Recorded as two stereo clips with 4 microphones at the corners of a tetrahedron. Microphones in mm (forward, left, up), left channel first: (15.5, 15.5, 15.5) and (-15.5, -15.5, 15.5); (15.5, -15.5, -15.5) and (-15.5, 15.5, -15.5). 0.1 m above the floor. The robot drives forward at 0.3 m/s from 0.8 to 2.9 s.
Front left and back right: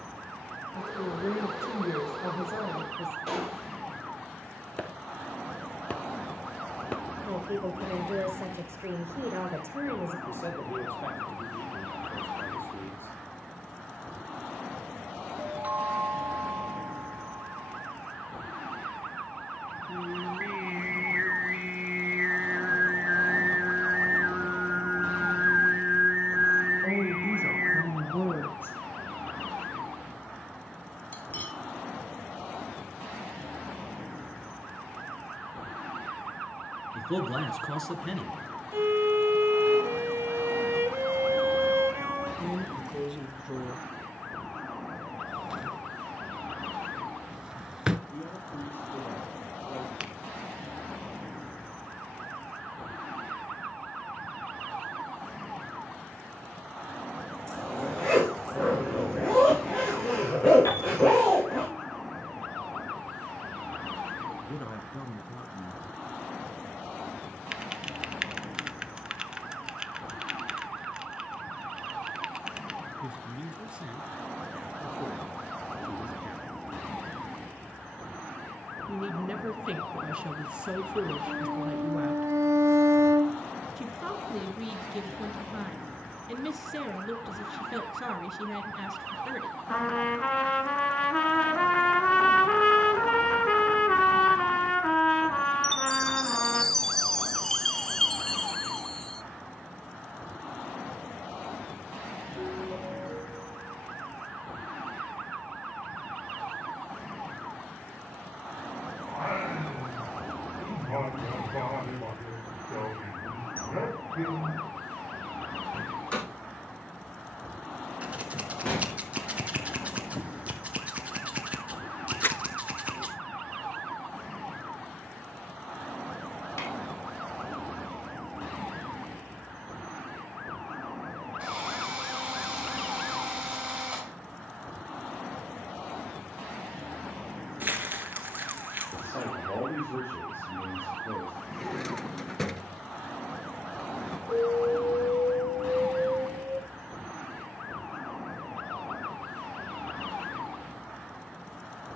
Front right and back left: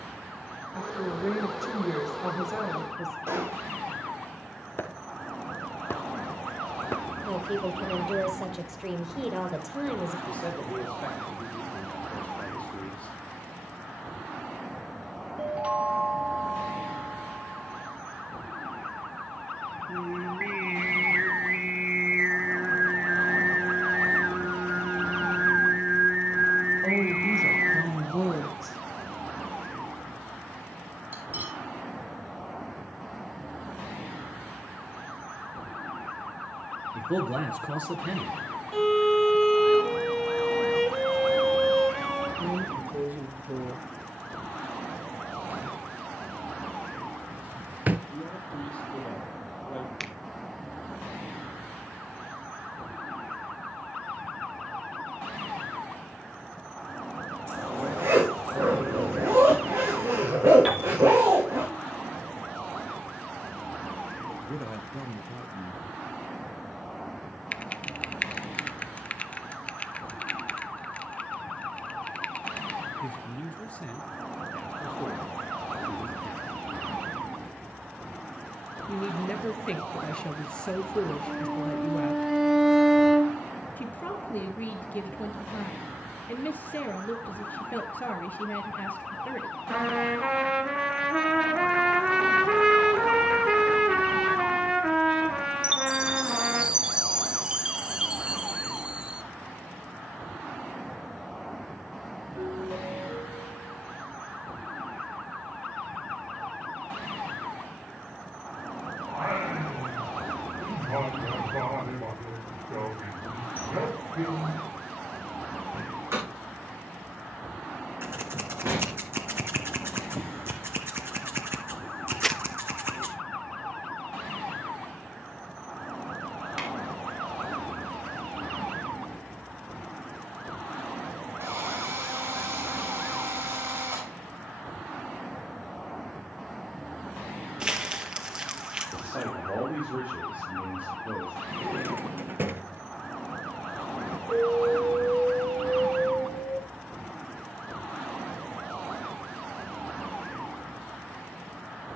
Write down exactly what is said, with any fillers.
after a reign of two years of his own was Well, if people can endure such extreme heat all the time is... The second worst fact to be revealed, of course, by the series. Oh, these are fine words. A full glass costs a penny. In and closing the drawer. We all three stood up, like... What would I have done without you? His earnings were sent, after four, to his parents. You need never think that I shall be so foolish as to let you out. She promptly agreed to give twenty-five, and Miss Sarah looked as if she felt sorry she hadn't asked for thirty. The sight of all these riches, you may suppose.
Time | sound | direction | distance
0.7 | a woman speaking | 45° left | 3.5 m
3.3 | a gunshot | 140° left | 4 m
4.8 | chopping | 15° right | 1.3 m
7.2 | a woman speaking | 140° right | 2 m
10.3 | a man speaking | 15° left | 3.5 m
15.4 | a chime | 175° right | 0.7 m
19.9 | singing | straight behind | 1.3 m
26.8 | a woman speaking | 45° left | 1.9 m
31.1 | cutlery clinking | 90° left | 1.7 m
37.0 | a man speaking | 125° left | 1.7 m
38.7 | a violin | 130° right | 1.9 m
42.4 | a drawer | 160° left | 0.7 m
48.1 | a man speaking | 15° left | 3.5 m
50.0 | a finger snap | 125° right | 1.0 m
57.5 | a zipper | 120° left | 7 m
60.6 | a piano | 60° left | 8.5 m
64.3 | a man speaking | 50° left | 1.2 m
67.5 | typing on a keyboard | 75° right | 0.5 m
73.0 | a man speaking | 80° right | 1.3 m
78.9 | a woman speaking | 90° right | 1.3 m
81.3 | a violin | 145° right | 1.0 m
83.8 | a woman speaking | 50° right | 2 m
89.7 | a trumpet | 80° left | 1.8 m
95.6 | a chime | 105° left | 0.8 m
102.3 | a doorbell | 140° left | 5.5 m
109.0 | singing | 110° left | 8.5 m
113.6 | a squeak | straight ahead | 2 m
115.7 | a door slam | 115° left | 6.5 m
118.0 | scissors | 170° left | 1.1 m
122.2 | crumpling | 35° left | 0.7 m
126.6 | a snare drum | 60° left | 3 m
131.4 | a drill | 160° left | 6 m
137.6 | crumpling | 165° right | 1.8 m
138.9 | a man speaking | 80° left | 5.5 m
141.5 | a drawer | 130° left | 0.8 m
144.3 | an alarm | 80° left | 8 m